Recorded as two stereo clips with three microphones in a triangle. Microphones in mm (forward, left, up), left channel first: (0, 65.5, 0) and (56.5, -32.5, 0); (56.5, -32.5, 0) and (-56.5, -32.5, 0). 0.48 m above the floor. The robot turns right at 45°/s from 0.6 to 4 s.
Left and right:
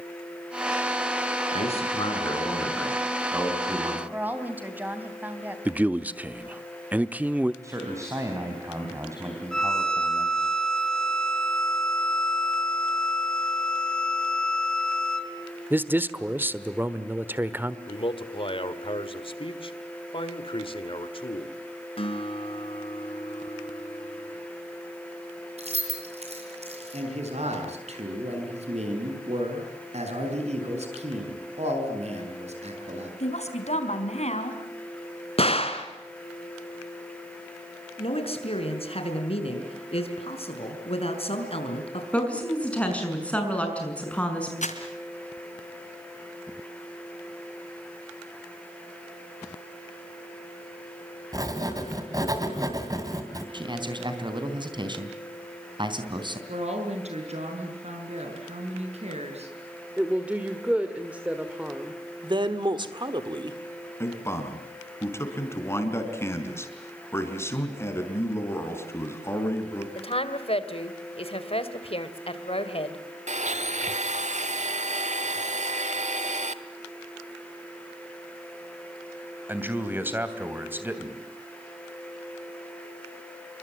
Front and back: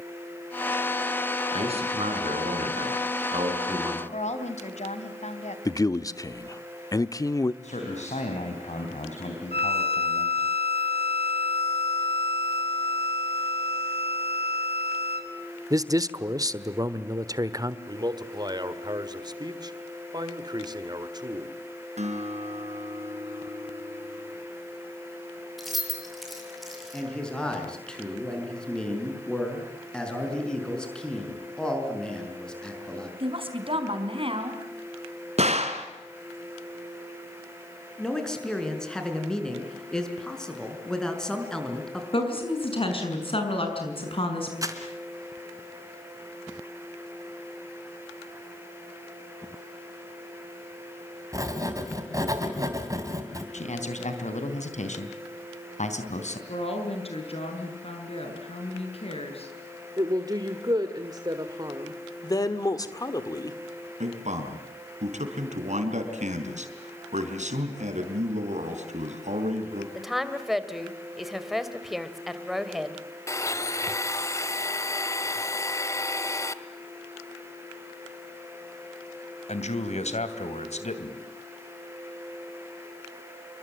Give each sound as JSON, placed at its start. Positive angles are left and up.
{"t": 1.5, "sound": "a man speaking", "azimuth_deg": 140, "distance_m": 6.5}
{"t": 4.1, "sound": "a woman speaking", "azimuth_deg": 15, "distance_m": 3.0}
{"t": 5.7, "sound": "a man speaking", "azimuth_deg": 5, "distance_m": 0.7}
{"t": 7.6, "sound": "a man speaking", "azimuth_deg": 5, "distance_m": 4.5}
{"t": 9.5, "sound": "a violin", "azimuth_deg": 35, "distance_m": 1.9}
{"t": 15.7, "sound": "a man speaking", "azimuth_deg": -130, "distance_m": 1.1}
{"t": 17.9, "sound": "a man speaking", "azimuth_deg": 140, "distance_m": 1.9}
{"t": 22.0, "sound": "a guitar", "azimuth_deg": 160, "distance_m": 3.5}
{"t": 25.6, "sound": "keys jangling", "azimuth_deg": -90, "distance_m": 7.0}
{"t": 26.9, "sound": "a man speaking", "azimuth_deg": -85, "distance_m": 6.5}
{"t": 33.2, "sound": "a woman speaking", "azimuth_deg": 140, "distance_m": 4.5}
{"t": 35.4, "sound": "a gunshot", "azimuth_deg": 155, "distance_m": 2.5}
{"t": 38.0, "sound": "a man speaking", "azimuth_deg": 85, "distance_m": 5.5}
{"t": 42.1, "sound": "a woman speaking", "azimuth_deg": 40, "distance_m": 6.5}
{"t": 44.6, "sound": "crumpling", "azimuth_deg": 120, "distance_m": 3.0}
{"t": 51.3, "sound": "writing", "azimuth_deg": -120, "distance_m": 3.0}
{"t": 53.5, "sound": "a man speaking", "azimuth_deg": -10, "distance_m": 3.5}
{"t": 56.5, "sound": "a woman speaking", "azimuth_deg": -35, "distance_m": 6.5}
{"t": 60.0, "sound": "a woman speaking", "azimuth_deg": -135, "distance_m": 1.6}
{"t": 62.2, "sound": "a woman speaking", "azimuth_deg": -40, "distance_m": 1.7}
{"t": 64.0, "sound": "a man speaking", "azimuth_deg": -170, "distance_m": 4.5}
{"t": 70.0, "sound": "a woman speaking", "azimuth_deg": 90, "distance_m": 2.5}
{"t": 73.3, "sound": "a blender", "azimuth_deg": -65, "distance_m": 1.2}
{"t": 79.5, "sound": "a man speaking", "azimuth_deg": 15, "distance_m": 2.5}